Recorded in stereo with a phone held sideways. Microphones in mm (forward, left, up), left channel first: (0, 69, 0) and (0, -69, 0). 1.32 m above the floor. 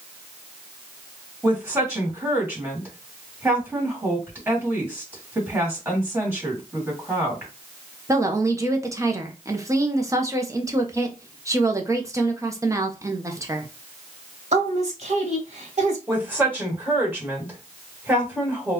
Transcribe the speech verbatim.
With such encouragement, Catherine hoped at least to pass uncensured through the crowd. Bella only drew it the tighter, and flinging the sorceress into a pit, she rolled a great stone across the mouth and left her. Oh, Miss Katie, it is... With such encouragement, Catherine hoped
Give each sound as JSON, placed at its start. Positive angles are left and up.
{"t": 1.4, "sound": "a woman speaking", "side_deg": -15, "distance_m": 2.0}
{"t": 8.1, "sound": "a woman speaking", "side_deg": -20, "distance_m": 0.9}
{"t": 14.5, "sound": "a woman speaking", "side_deg": -55, "distance_m": 1.7}
{"t": 16.1, "sound": "a woman speaking", "side_deg": -15, "distance_m": 2.0}